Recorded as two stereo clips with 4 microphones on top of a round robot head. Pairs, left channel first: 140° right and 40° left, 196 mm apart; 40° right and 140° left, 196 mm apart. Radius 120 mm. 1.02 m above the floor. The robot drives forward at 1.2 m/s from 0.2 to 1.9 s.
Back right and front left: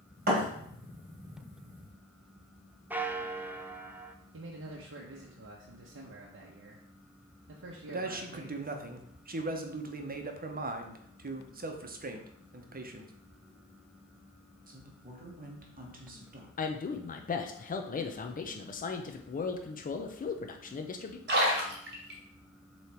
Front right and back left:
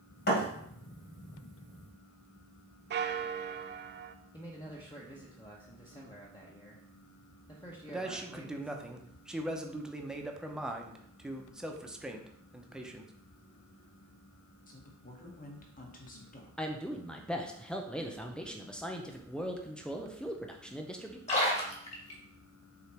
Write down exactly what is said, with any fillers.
He made another short visit to us in December of that year. The first year. But as she could do nothing, she resolutely made up her mind to self-restraint and patience. So the porter went out into some dark. I'm doing my best to help lay the foundation of a scientific world control of fuel production and distribution.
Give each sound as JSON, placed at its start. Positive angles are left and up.
{"t": 0.3, "sound": "a thud", "azimuth_deg": -5, "distance_m": 2.0}
{"t": 2.9, "sound": "a bell", "azimuth_deg": 120, "distance_m": 0.5}
{"t": 4.3, "sound": "a man speaking", "azimuth_deg": 30, "distance_m": 0.9}
{"t": 7.9, "sound": "a man speaking", "azimuth_deg": 55, "distance_m": 0.9}
{"t": 14.7, "sound": "a woman speaking", "azimuth_deg": 0, "distance_m": 1.6}
{"t": 16.6, "sound": "a man speaking", "azimuth_deg": -125, "distance_m": 0.7}
{"t": 21.3, "sound": "a splash", "azimuth_deg": 15, "distance_m": 2.0}